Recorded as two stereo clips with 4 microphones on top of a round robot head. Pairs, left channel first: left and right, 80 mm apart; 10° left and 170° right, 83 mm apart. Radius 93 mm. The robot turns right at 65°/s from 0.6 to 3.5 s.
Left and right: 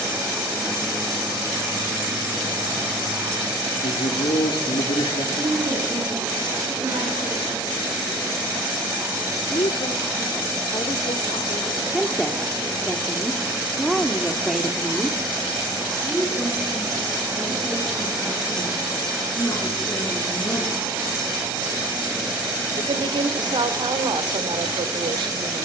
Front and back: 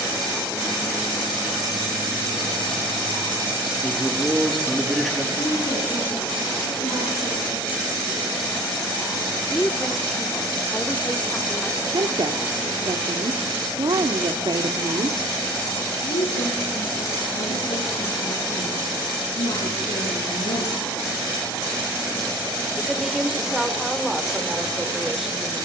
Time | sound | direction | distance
3.8 | a man speaking | 100° left | 7 m
5.3 | a woman speaking | 45° right | 8.5 m
9.5 | a woman speaking | 80° left | 1.4 m
11.9 | a woman speaking | straight behind | 1.6 m
16.0 | a woman speaking | 5° left | 7.5 m
22.8 | a woman speaking | 90° right | 1.7 m